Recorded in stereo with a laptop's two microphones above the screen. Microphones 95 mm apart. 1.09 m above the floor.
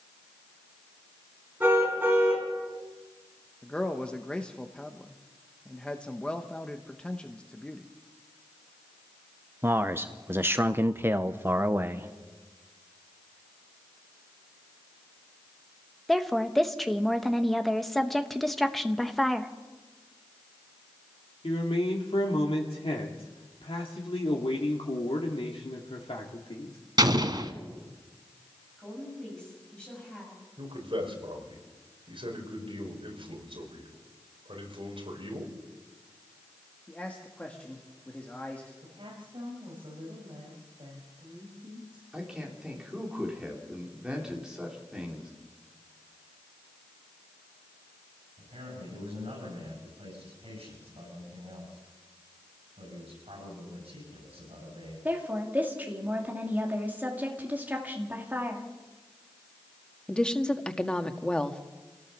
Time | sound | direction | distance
1.6 | a car horn | 20° right (ahead or behind) | 5 m
3.6 | a man speaking | 10° left (ahead or behind) | 0.8 m
9.6 | a man speaking | 25° right (ahead or behind) | 0.7 m
16.1 | a woman speaking | centre (ahead or behind) | 1.0 m
21.4 | a man speaking | 75° left (ahead or behind) | 1.9 m
27.0 | an explosion | 50° right (ahead or behind) | 1.5 m
28.8 | a woman speaking | 10° left (ahead or behind) | 7 m
30.6 | a man speaking | 70° right (ahead or behind) | 5 m
36.9 | a man speaking | 15° left (ahead or behind) | 1.7 m
38.8 | a woman speaking | 65° right (ahead or behind) | 4.5 m
42.1 | a man speaking | 10° right (ahead or behind) | 3.5 m
48.4 | a man speaking | 85° right | 8 m
55.0 | a woman speaking | 20° right (ahead or behind) | 2.5 m
60.1 | a woman speaking | 10° left (ahead or behind) | 1.6 m